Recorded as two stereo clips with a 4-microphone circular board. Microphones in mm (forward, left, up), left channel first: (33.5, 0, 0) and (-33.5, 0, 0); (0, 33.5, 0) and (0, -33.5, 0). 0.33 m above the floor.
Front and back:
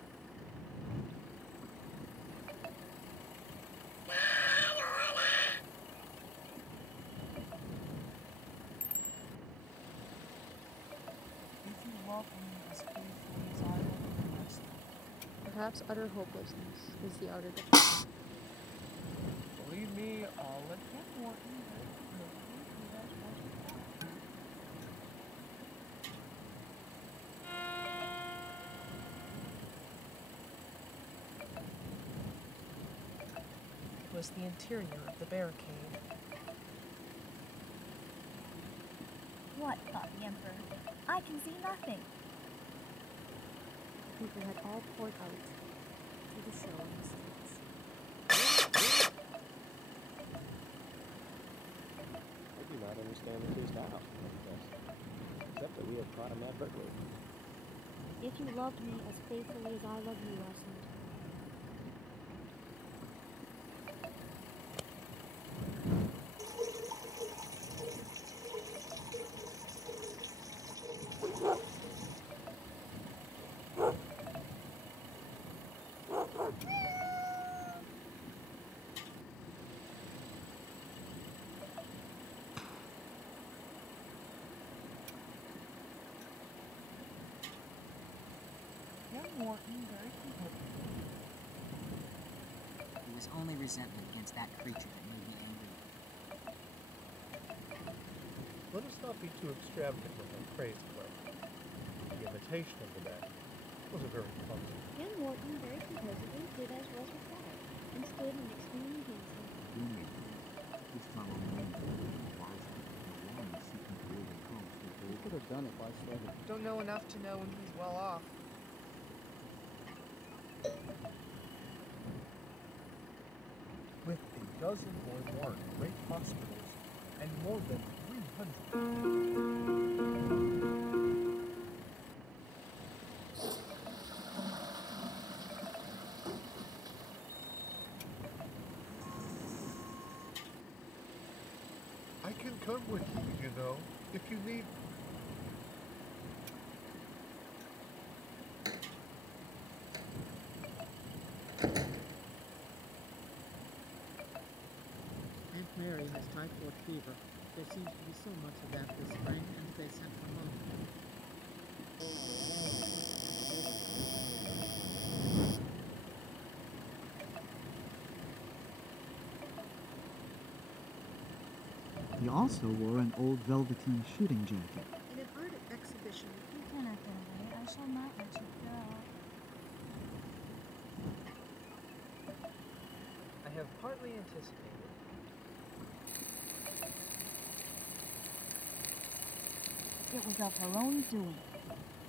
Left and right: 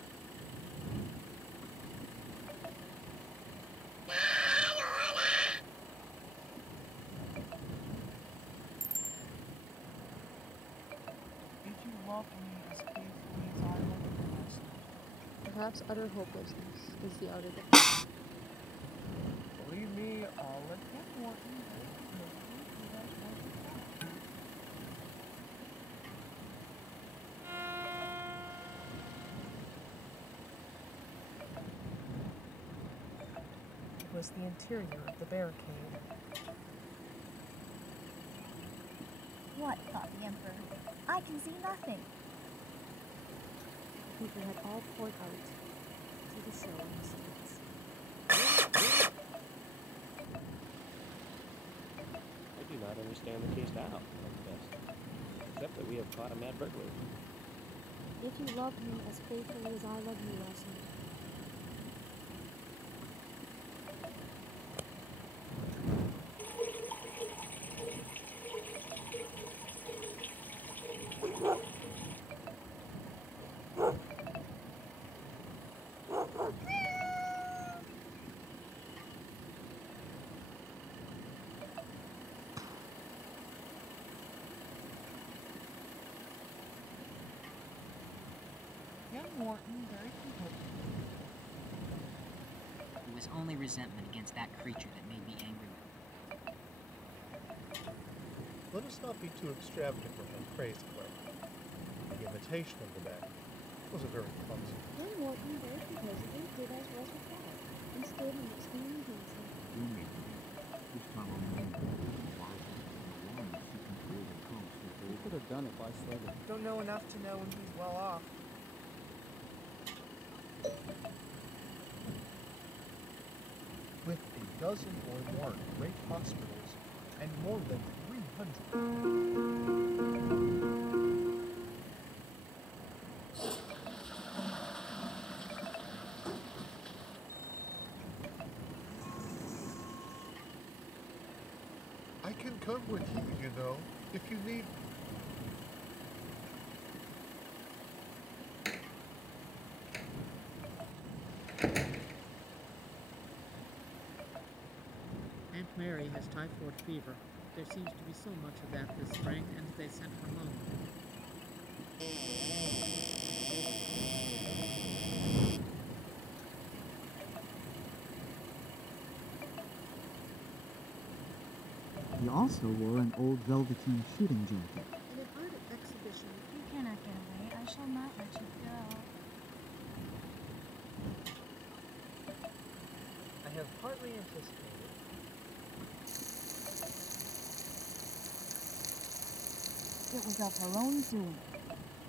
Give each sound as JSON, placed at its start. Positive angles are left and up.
{"t": 4.1, "sound": "a shout", "azimuth_deg": -25}
{"t": 8.8, "sound": "a bicycle bell", "azimuth_deg": -60}
{"t": 11.6, "sound": "a woman speaking", "azimuth_deg": 25}
{"t": 15.5, "sound": "a woman speaking", "azimuth_deg": 95}
{"t": 17.7, "sound": "a snare drum", "azimuth_deg": 10}
{"t": 19.6, "sound": "a woman speaking", "azimuth_deg": 120}
{"t": 20.9, "sound": "a woman speaking", "azimuth_deg": 130}
{"t": 24.0, "sound": "dishes clattering", "azimuth_deg": 150}
{"t": 27.4, "sound": "a violin", "azimuth_deg": -55}
{"t": 34.0, "sound": "a woman speaking", "azimuth_deg": 90}
{"t": 39.6, "sound": "a woman speaking", "azimuth_deg": -55}
{"t": 44.1, "sound": "a woman speaking", "azimuth_deg": -125}
{"t": 48.3, "sound": "a drill", "azimuth_deg": -85}
{"t": 52.5, "sound": "a man speaking", "azimuth_deg": -175}
{"t": 58.2, "sound": "a woman speaking", "azimuth_deg": -110}
{"t": 64.6, "sound": "scissors", "azimuth_deg": -90}
{"t": 66.4, "sound": "dripping", "azimuth_deg": 150}
{"t": 71.2, "sound": "a dog barking", "azimuth_deg": -130}
{"t": 76.6, "sound": "a cat meowing", "azimuth_deg": 175}
{"t": 82.6, "sound": "a gunshot", "azimuth_deg": -100}
{"t": 89.1, "sound": "a woman speaking", "azimuth_deg": 160}
{"t": 93.0, "sound": "a man speaking", "azimuth_deg": -20}
{"t": 98.7, "sound": "a man speaking", "azimuth_deg": 160}
{"t": 105.0, "sound": "a woman speaking", "azimuth_deg": -75}
{"t": 109.6, "sound": "a man speaking", "azimuth_deg": 35}
{"t": 115.1, "sound": "a man speaking", "azimuth_deg": 5}
{"t": 116.5, "sound": "a woman speaking", "azimuth_deg": -110}
{"t": 120.6, "sound": "a cowbell", "azimuth_deg": -85}
{"t": 124.0, "sound": "a man speaking", "azimuth_deg": -30}
{"t": 128.7, "sound": "a piano", "azimuth_deg": -55}
{"t": 133.3, "sound": "a toilet flushing", "azimuth_deg": 170}
{"t": 137.3, "sound": "a sliding door", "azimuth_deg": 130}
{"t": 142.2, "sound": "a man speaking", "azimuth_deg": 30}
{"t": 148.7, "sound": "a door slam", "azimuth_deg": 180}
{"t": 155.5, "sound": "a man speaking", "azimuth_deg": 0}
{"t": 162.0, "sound": "a cupboard door", "azimuth_deg": 10}
{"t": 172.2, "sound": "a man speaking", "azimuth_deg": 90}
{"t": 175.1, "sound": "a woman speaking", "azimuth_deg": -90}
{"t": 176.5, "sound": "a woman speaking", "azimuth_deg": -15}
{"t": 183.4, "sound": "a man speaking", "azimuth_deg": -50}
{"t": 186.1, "sound": "frying", "azimuth_deg": -65}
{"t": 190.1, "sound": "a woman speaking", "azimuth_deg": -110}